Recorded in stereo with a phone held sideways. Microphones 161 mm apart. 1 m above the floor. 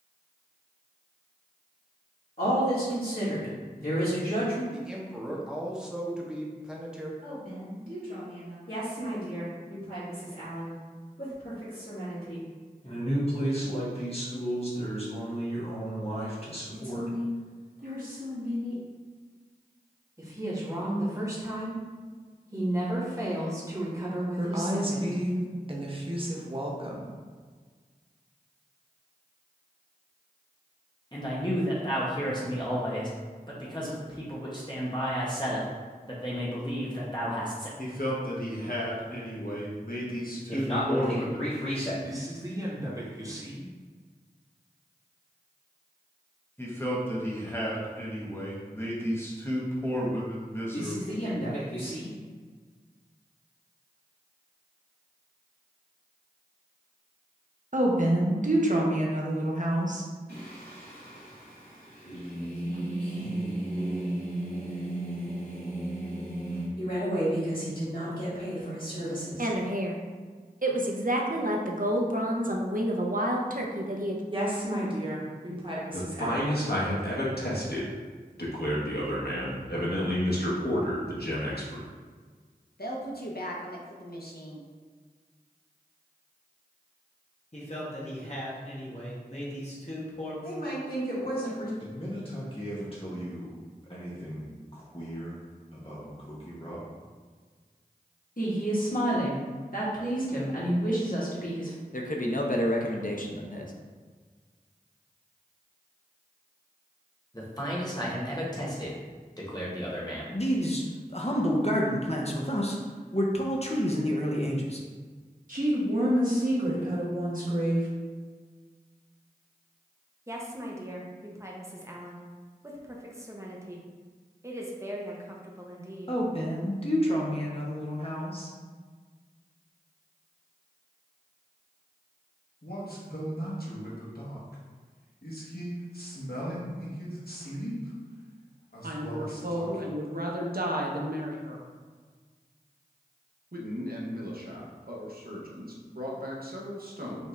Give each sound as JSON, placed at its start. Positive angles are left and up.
{"t": 2.4, "sound": "a man speaking", "side_deg": 65, "distance_m": 1.8}
{"t": 4.7, "sound": "a man speaking", "side_deg": -5, "distance_m": 0.7}
{"t": 7.2, "sound": "a woman speaking", "side_deg": -65, "distance_m": 2.0}
{"t": 8.7, "sound": "a woman speaking", "side_deg": 75, "distance_m": 1.8}
{"t": 12.8, "sound": "a man speaking", "side_deg": 40, "distance_m": 1.5}
{"t": 16.7, "sound": "a woman speaking", "side_deg": -65, "distance_m": 1.7}
{"t": 20.2, "sound": "a woman speaking", "side_deg": -20, "distance_m": 1.2}
{"t": 24.4, "sound": "a woman speaking", "side_deg": -35, "distance_m": 0.7}
{"t": 31.1, "sound": "a man speaking", "side_deg": 25, "distance_m": 0.7}
{"t": 37.8, "sound": "a man speaking", "side_deg": 65, "distance_m": 0.9}
{"t": 40.5, "sound": "a man speaking", "side_deg": 40, "distance_m": 0.8}
{"t": 42.0, "sound": "a man speaking", "side_deg": -20, "distance_m": 1.0}
{"t": 46.6, "sound": "a man speaking", "side_deg": 15, "distance_m": 1.0}
{"t": 50.7, "sound": "a man speaking", "side_deg": 65, "distance_m": 1.7}
{"t": 57.7, "sound": "a woman speaking", "side_deg": -50, "distance_m": 0.7}
{"t": 60.3, "sound": "singing", "side_deg": 65, "distance_m": 1.5}
{"t": 66.8, "sound": "a woman speaking", "side_deg": 60, "distance_m": 1.8}
{"t": 69.4, "sound": "a woman speaking", "side_deg": -60, "distance_m": 0.6}
{"t": 74.3, "sound": "a woman speaking", "side_deg": -35, "distance_m": 0.9}
{"t": 75.9, "sound": "a man speaking", "side_deg": 80, "distance_m": 1.2}
{"t": 82.8, "sound": "a woman speaking", "side_deg": 75, "distance_m": 0.7}
{"t": 87.5, "sound": "a man speaking", "side_deg": 45, "distance_m": 0.8}
{"t": 90.4, "sound": "a woman speaking", "side_deg": 65, "distance_m": 1.7}
{"t": 91.8, "sound": "a man speaking", "side_deg": 35, "distance_m": 0.7}
{"t": 98.4, "sound": "a woman speaking", "side_deg": 60, "distance_m": 1.1}
{"t": 101.9, "sound": "a man speaking", "side_deg": 55, "distance_m": 0.6}
{"t": 107.3, "sound": "a man speaking", "side_deg": 25, "distance_m": 1.1}
{"t": 110.3, "sound": "a man speaking", "side_deg": 40, "distance_m": 0.6}
{"t": 115.5, "sound": "a woman speaking", "side_deg": -55, "distance_m": 1.4}
{"t": 120.3, "sound": "a woman speaking", "side_deg": -20, "distance_m": 0.6}
{"t": 126.1, "sound": "a woman speaking", "side_deg": 35, "distance_m": 0.7}
{"t": 132.6, "sound": "a man speaking", "side_deg": 75, "distance_m": 1.2}
{"t": 138.8, "sound": "a woman speaking", "side_deg": -70, "distance_m": 0.6}
{"t": 143.5, "sound": "a man speaking", "side_deg": -70, "distance_m": 0.8}